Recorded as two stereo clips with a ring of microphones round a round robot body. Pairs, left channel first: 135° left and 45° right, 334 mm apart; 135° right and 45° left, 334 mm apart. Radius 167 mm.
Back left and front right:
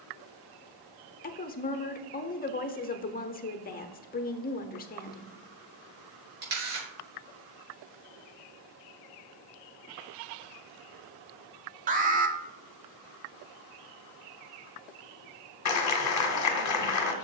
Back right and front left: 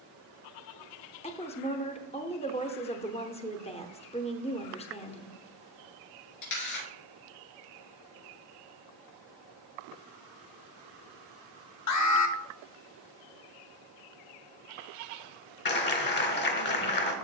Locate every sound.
1.2 s a woman speaking: 170° left, 0.8 m
6.4 s a camera shutter: 95° right, 4.5 m
11.9 s an alarm: 105° right, 0.9 m
15.7 s a clap: 170° left, 1.2 m